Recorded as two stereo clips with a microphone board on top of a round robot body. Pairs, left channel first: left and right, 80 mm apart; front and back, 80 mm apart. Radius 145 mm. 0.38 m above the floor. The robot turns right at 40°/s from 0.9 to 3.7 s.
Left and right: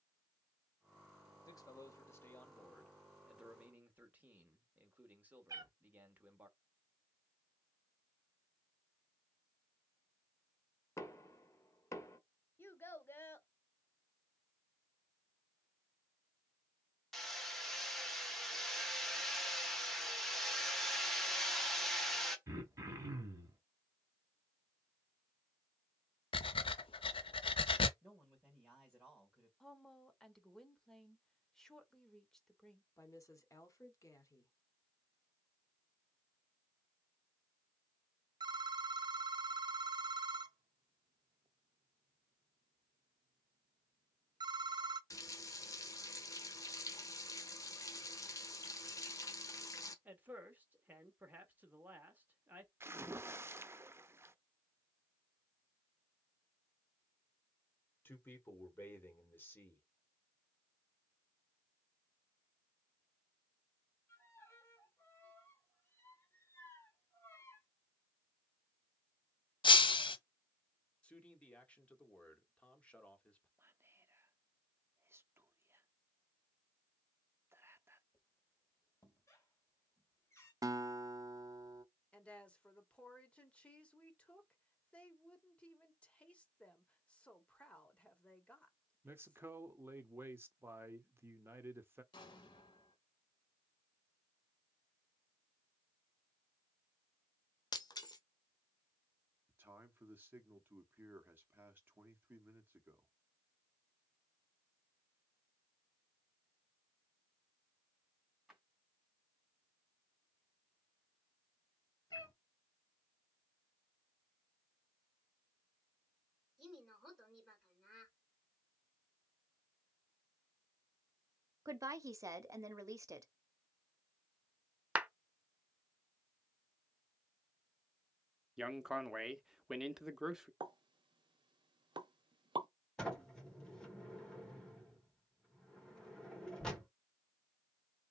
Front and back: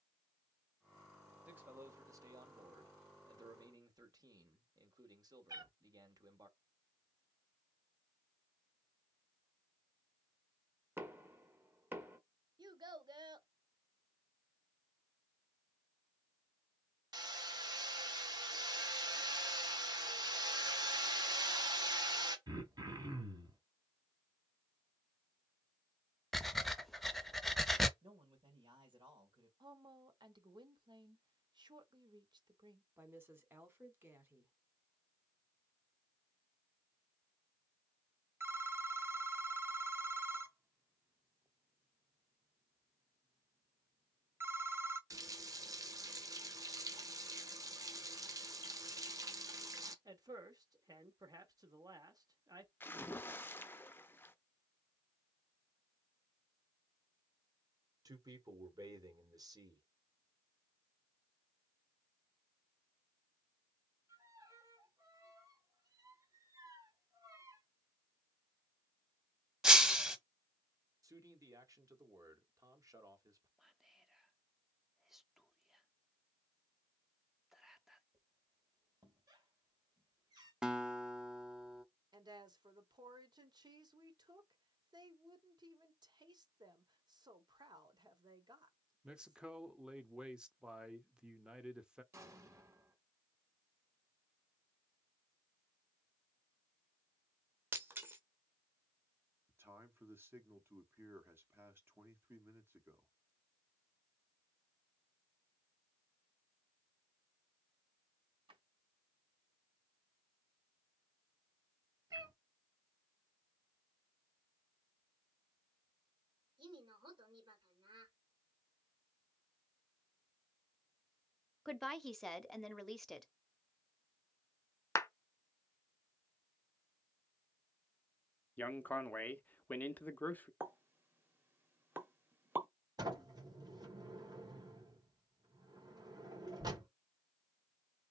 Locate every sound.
1.5 s a man speaking: 115° left, 1.8 m; by 6.5 s 155° right, 1.8 m
5.5 s a cat meowing: 140° right, 1.2 m
11.0 s knocking: 125° left, 1.3 m
12.6 s a child speaking: 150° left, 0.9 m
17.1 s hammering: 175° left, 1.7 m
22.5 s throat clearing: 145° right, 2 m
26.3 s breathing: 90° left, 0.6 m
28.0 s a man speaking: 175° right, 2.5 m
29.6 s a woman speaking: 175° left, 1.6 m
33.0 s a woman speaking: 125° left, 2 m
38.4 s a phone ringing: 120° right, 0.9 m
45.1 s a running tap: 135° left, 1.2 m
50.0 s a man speaking: 155° right, 1.8 m
52.8 s a splash: 50° right, 0.7 m
58.0 s a man speaking: 150° left, 2 m
64.1 s a violin: 145° left, 2 m
69.6 s breaking glass: 100° left, 0.9 m
71.0 s a man speaking: 160° left, 1.8 m
73.6 s whispering: 95° right, 0.8 m
78.1 s a squeak: 145° left, 2.5 m
80.6 s a guitar: 105° right, 0.7 m
82.1 s a woman speaking: 165° left, 1.9 m
89.0 s a man speaking: 110° right, 1.2 m
92.1 s an explosion: 125° left, 1.1 m
97.7 s breaking glass: 120° left, 1.0 m
99.5 s a man speaking: 140° right, 1.3 m
108.5 s a drawer: 175° right, 3 m
112.1 s a cat meowing: 130° left, 2.5 m
116.6 s a woman speaking: 175° left, 3 m
121.7 s a woman speaking: 85° right, 1.1 m
125.0 s a clap: 25° right, 0.8 m
128.6 s a man speaking: 15° right, 0.8 m
130.6 s a pop: 115° right, 0.9 m
133.0 s a sliding door: 170° left, 2.5 m